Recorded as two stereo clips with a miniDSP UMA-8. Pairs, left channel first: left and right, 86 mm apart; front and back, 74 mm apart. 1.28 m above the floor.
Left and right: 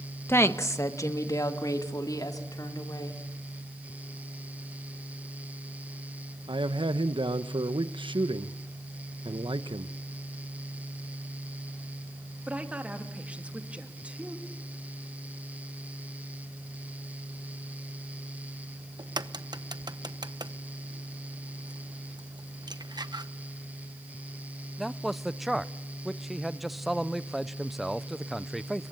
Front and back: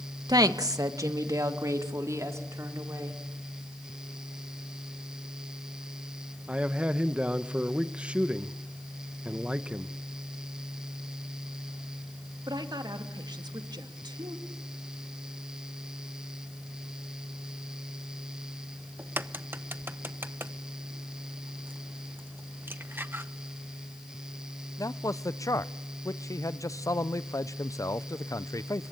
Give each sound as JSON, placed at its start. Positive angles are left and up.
{"t": 0.3, "sound": "a woman speaking", "azimuth_deg": 150, "distance_m": 1.6}
{"t": 6.5, "sound": "a man speaking", "azimuth_deg": -105, "distance_m": 0.9}
{"t": 12.5, "sound": "a woman speaking", "azimuth_deg": -165, "distance_m": 2.5}
{"t": 19.0, "sound": "a crack", "azimuth_deg": -120, "distance_m": 1.0}
{"t": 24.8, "sound": "a man speaking", "azimuth_deg": -5, "distance_m": 0.7}